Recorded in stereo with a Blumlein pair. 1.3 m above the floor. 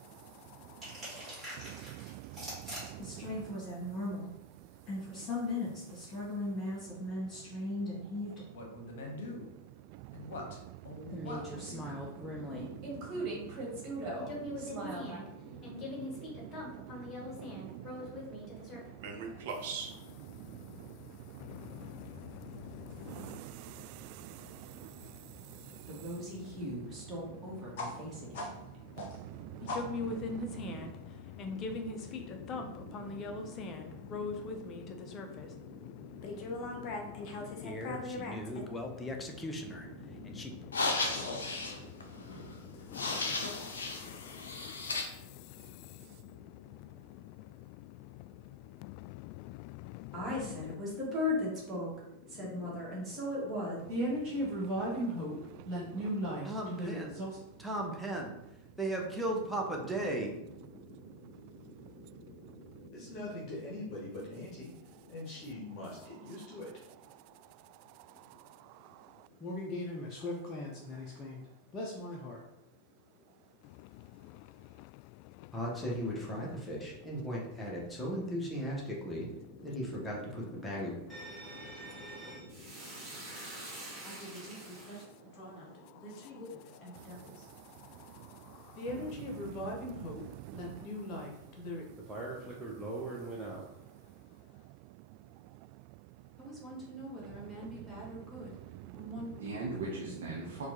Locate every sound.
0.8 s crushing: 15° right, 1.9 m
3.0 s a woman speaking: 30° left, 1.6 m
8.5 s a man speaking: 55° left, 0.9 m
11.1 s a woman speaking: 5° left, 0.5 m
12.8 s a woman speaking: 35° right, 1.5 m
14.2 s a woman speaking: 25° left, 1.3 m
19.0 s a man speaking: 50° right, 0.6 m
25.9 s a woman speaking: 20° right, 1.4 m
27.8 s a whoosh: 50° left, 0.7 m
29.6 s a woman speaking: 30° left, 0.6 m
36.2 s a woman speaking: 40° left, 0.8 m
37.6 s a man speaking: 15° left, 0.5 m
40.7 s breathing: 70° left, 0.5 m
50.1 s a woman speaking: 20° right, 1.5 m
53.9 s a woman speaking: 35° right, 1.6 m
56.5 s a man speaking: 5° right, 0.7 m
62.9 s a man speaking: 40° left, 1.0 m
69.4 s a man speaking: 25° left, 0.6 m
75.5 s a man speaking: 10° left, 1.0 m
81.1 s a violin: 5° right, 1.1 m
82.5 s frying: 30° right, 1.4 m
84.0 s a woman speaking: 40° left, 1.4 m
88.8 s a woman speaking: 35° left, 1.0 m
92.0 s a man speaking: 5° right, 0.7 m
96.4 s a woman speaking: 10° right, 1.3 m
99.4 s a man speaking: 60° right, 0.7 m